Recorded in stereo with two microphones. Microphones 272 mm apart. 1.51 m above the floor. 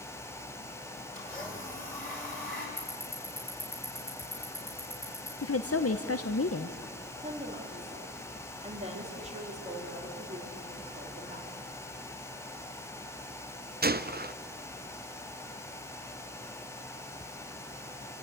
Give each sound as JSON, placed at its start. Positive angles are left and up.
{"t": 1.1, "sound": "a blender", "side_deg": 30, "distance_m": 7.0}
{"t": 2.8, "sound": "ticking", "side_deg": 55, "distance_m": 5.5}
{"t": 5.4, "sound": "a woman speaking", "side_deg": 60, "distance_m": 0.9}
{"t": 7.2, "sound": "a woman speaking", "side_deg": -25, "distance_m": 4.0}
{"t": 13.8, "sound": "a gunshot", "side_deg": -35, "distance_m": 0.6}